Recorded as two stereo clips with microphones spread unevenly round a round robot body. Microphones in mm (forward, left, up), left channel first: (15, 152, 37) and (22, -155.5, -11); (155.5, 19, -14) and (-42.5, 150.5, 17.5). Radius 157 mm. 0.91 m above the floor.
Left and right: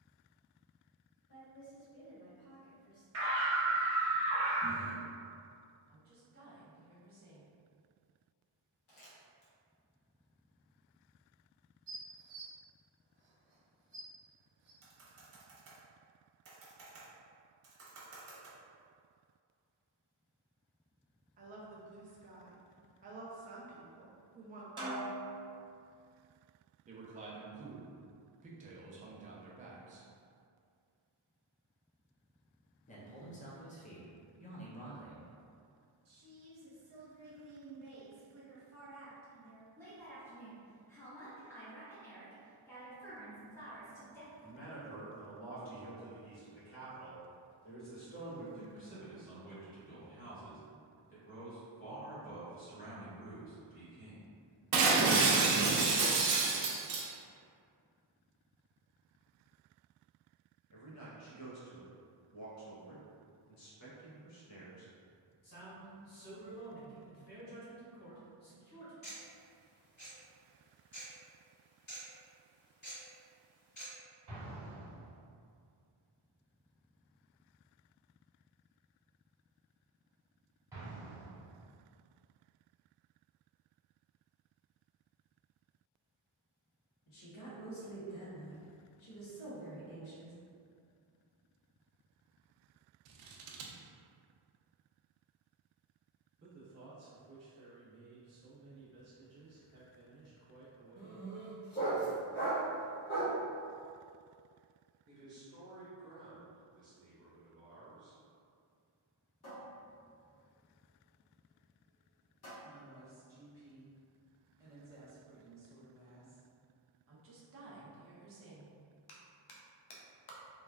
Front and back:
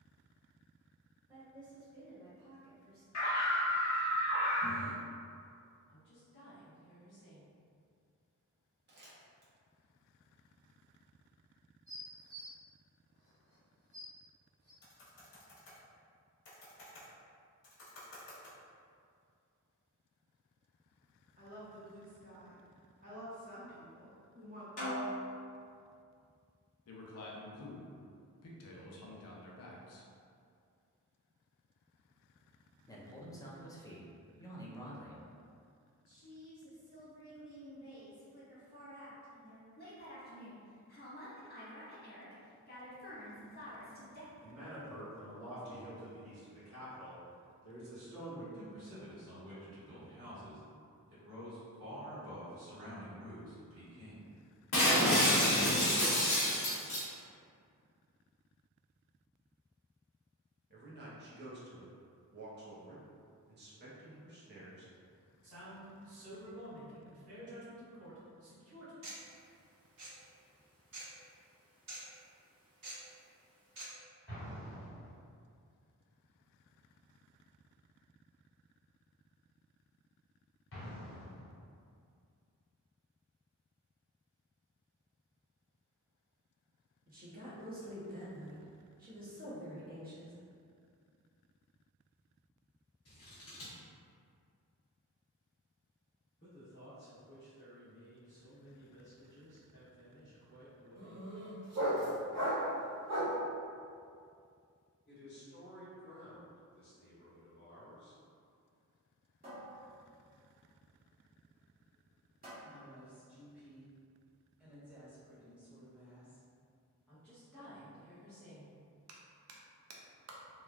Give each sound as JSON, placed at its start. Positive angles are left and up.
{"t": 1.3, "sound": "a woman speaking", "azimuth_deg": 75, "distance_m": 1.4}
{"t": 3.1, "sound": "a scream", "azimuth_deg": -50, "distance_m": 1.1}
{"t": 5.9, "sound": "a woman speaking", "azimuth_deg": -45, "distance_m": 0.8}
{"t": 8.9, "sound": "crumpling", "azimuth_deg": 95, "distance_m": 1.0}
{"t": 11.9, "sound": "dishes clattering", "azimuth_deg": -150, "distance_m": 0.5}
{"t": 14.8, "sound": "typing on a keyboard", "azimuth_deg": -55, "distance_m": 1.0}
{"t": 21.4, "sound": "a woman speaking", "azimuth_deg": -150, "distance_m": 0.5}
{"t": 24.8, "sound": "a snare drum", "azimuth_deg": -35, "distance_m": 0.9}
{"t": 26.9, "sound": "a man speaking", "azimuth_deg": -25, "distance_m": 0.6}
{"t": 32.9, "sound": "a man speaking", "azimuth_deg": 25, "distance_m": 0.6}
{"t": 36.0, "sound": "a woman speaking", "azimuth_deg": -120, "distance_m": 1.4}
{"t": 39.8, "sound": "a woman speaking", "azimuth_deg": 5, "distance_m": 1.1}
{"t": 44.4, "sound": "a man speaking", "azimuth_deg": 145, "distance_m": 1.8}
{"t": 48.5, "sound": "a man speaking", "azimuth_deg": 155, "distance_m": 1.5}
{"t": 54.7, "sound": "breaking glass", "azimuth_deg": -70, "distance_m": 0.7}
{"t": 60.7, "sound": "a man speaking", "azimuth_deg": 110, "distance_m": 0.8}
{"t": 65.4, "sound": "a man speaking", "azimuth_deg": 135, "distance_m": 2.0}
{"t": 69.0, "sound": "ticking", "azimuth_deg": 145, "distance_m": 1.8}
{"t": 74.3, "sound": "an explosion", "azimuth_deg": -110, "distance_m": 1.4}
{"t": 80.7, "sound": "an explosion", "azimuth_deg": -5, "distance_m": 1.0}
{"t": 87.1, "sound": "a woman speaking", "azimuth_deg": 95, "distance_m": 1.0}
{"t": 93.0, "sound": "scissors", "azimuth_deg": -80, "distance_m": 0.5}
{"t": 96.4, "sound": "a man speaking", "azimuth_deg": -75, "distance_m": 1.1}
{"t": 101.0, "sound": "a dog barking", "azimuth_deg": 145, "distance_m": 1.3}
{"t": 105.1, "sound": "a man speaking", "azimuth_deg": -20, "distance_m": 1.2}
{"t": 109.4, "sound": "a cupboard door", "azimuth_deg": 100, "distance_m": 1.3}
{"t": 112.6, "sound": "a woman speaking", "azimuth_deg": -115, "distance_m": 0.8}
{"t": 117.1, "sound": "a woman speaking", "azimuth_deg": -110, "distance_m": 0.7}
{"t": 119.1, "sound": "a clap", "azimuth_deg": 115, "distance_m": 0.5}